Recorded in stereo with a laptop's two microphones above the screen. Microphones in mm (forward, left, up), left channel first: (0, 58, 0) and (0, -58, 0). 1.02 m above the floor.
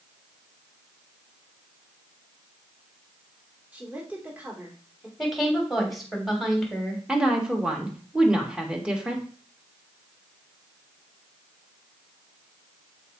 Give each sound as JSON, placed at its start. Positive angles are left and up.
{"t": 3.7, "sound": "a woman speaking", "side_deg": -10, "distance_m": 3.5}
{"t": 5.2, "sound": "a woman speaking", "side_deg": 0, "distance_m": 3.0}
{"t": 7.1, "sound": "a woman speaking", "side_deg": -5, "distance_m": 2.0}